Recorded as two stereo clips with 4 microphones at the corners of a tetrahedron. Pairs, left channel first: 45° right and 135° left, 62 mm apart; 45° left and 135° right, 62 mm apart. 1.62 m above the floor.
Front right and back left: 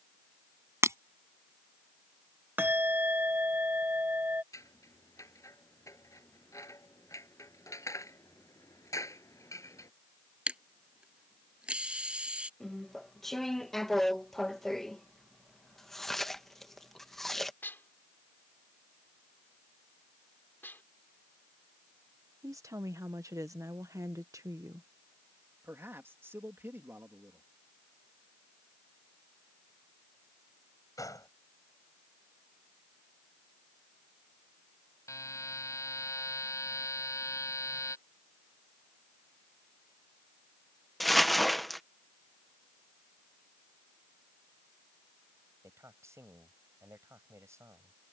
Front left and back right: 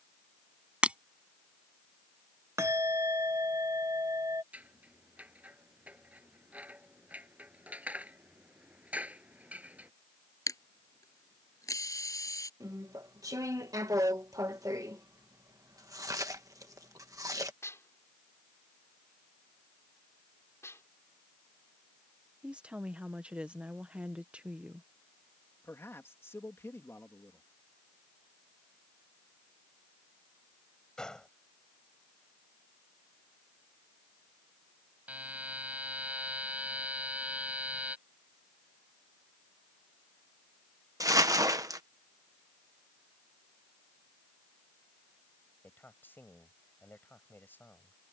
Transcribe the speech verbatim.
Chewing Apple Part three. Please tell me how much it is and I will hand it to you. Perhaps Sybil pitied Ronald a little. They talked singing, and their talk made a song.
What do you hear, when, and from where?
0.8 s breaking glass: 155° left
2.6 s a bell: 170° right
4.5 s scissors: 70° right
10.5 s a camera shutter: 65° left
12.6 s chewing: 130° right
17.6 s dishes clattering: 5° left
22.4 s a woman speaking: 155° left
25.6 s a man speaking: 90° left
31.0 s a gunshot: 35° right
35.1 s a buzzer: 70° right
41.0 s crumpling: 135° right
45.6 s a man speaking: 100° left